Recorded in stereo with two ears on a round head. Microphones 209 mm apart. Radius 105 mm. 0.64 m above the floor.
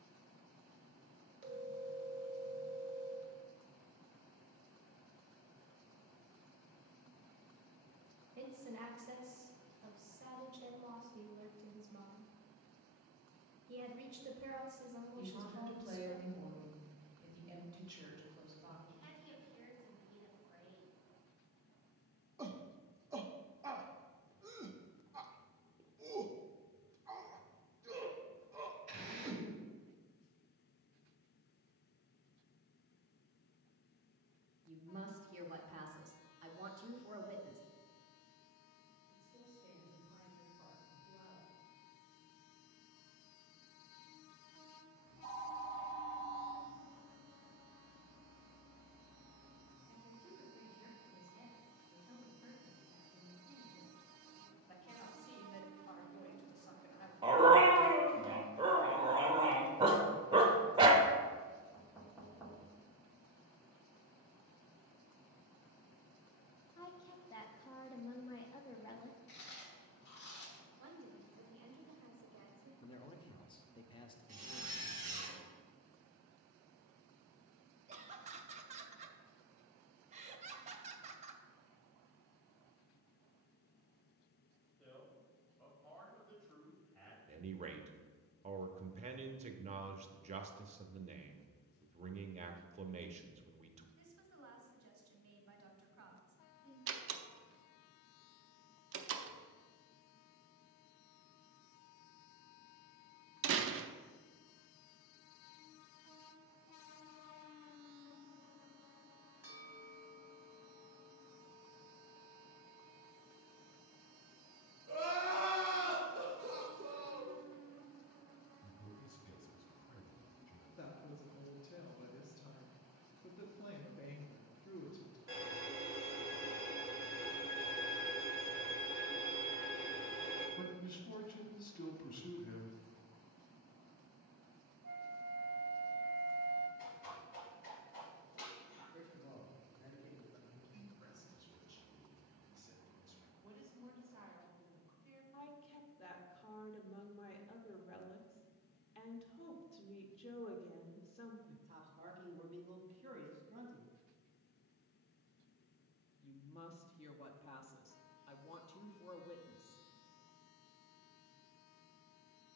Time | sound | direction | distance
1.4 | a phone ringing | 35° right (ahead or behind) | 1.6 m
8.4 | a woman speaking | 45° right (ahead or behind) | 0.8 m
15.2 | a woman speaking | 20° right (ahead or behind) | 2.5 m
18.9 | a woman speaking | 25° left (ahead or behind) | 3 m
22.4 | a shout | 15° right (ahead or behind) | 0.5 m
28.9 | a drill | 30° right (ahead or behind) | 2.5 m
34.6 | a woman speaking | 35° right (ahead or behind) | 1.0 m
39.1 | a woman speaking | 20° right (ahead or behind) | 2.5 m
45.1 | a phone ringing | 40° right (ahead or behind) | 1.8 m
49.8 | a woman speaking | 10° right (ahead or behind) | 1.5 m
54.6 | a woman speaking | 35° left (ahead or behind) | 1.9 m
57.2 | a dog barking | 20° right (ahead or behind) | 1.0 m
61.7 | knocking | centre (ahead or behind) | 1.6 m
66.8 | a woman speaking | 20° left (ahead or behind) | 0.7 m
69.3 | chewing | 50° left (ahead or behind) | 1.5 m
70.8 | a woman speaking | 55° right (ahead or behind) | 1.8 m
72.8 | a man speaking | 20° left (ahead or behind) | 0.5 m
74.3 | a zipper | 35° right (ahead or behind) | 1.2 m
77.9 | laughter | 30° right (ahead or behind) | 0.6 m
84.8 | a man speaking | 5° left (ahead or behind) | 3 m
87.3 | a man speaking | 30° right (ahead or behind) | 0.6 m
94.0 | a woman speaking | 70° right (ahead or behind) | 1.9 m
96.9 | a door slam | 55° right (ahead or behind) | 0.6 m
109.4 | a bell | 10° right (ahead or behind) | 3 m
114.9 | crying | 30° right (ahead or behind) | 2.5 m
118.6 | a man speaking | 55° left (ahead or behind) | 1.5 m
120.8 | a woman speaking | 35° left (ahead or behind) | 0.8 m
125.3 | a violin | 15° right (ahead or behind) | 2.5 m
130.6 | a man speaking | 35° left (ahead or behind) | 1.1 m
134.8 | a flute | 90° right | 1.0 m
136.8 | a whoosh | 40° left (ahead or behind) | 2.5 m
138.9 | a man speaking | 20° left (ahead or behind) | 3 m
140.3 | a man speaking | 20° right (ahead or behind) | 3 m
143.4 | a woman speaking | 10° right (ahead or behind) | 2 m
145.3 | a woman speaking | 25° left (ahead or behind) | 0.7 m
151.5 | a man speaking | 30° right (ahead or behind) | 1.2 m
156.2 | a woman speaking | 25° left (ahead or behind) | 0.6 m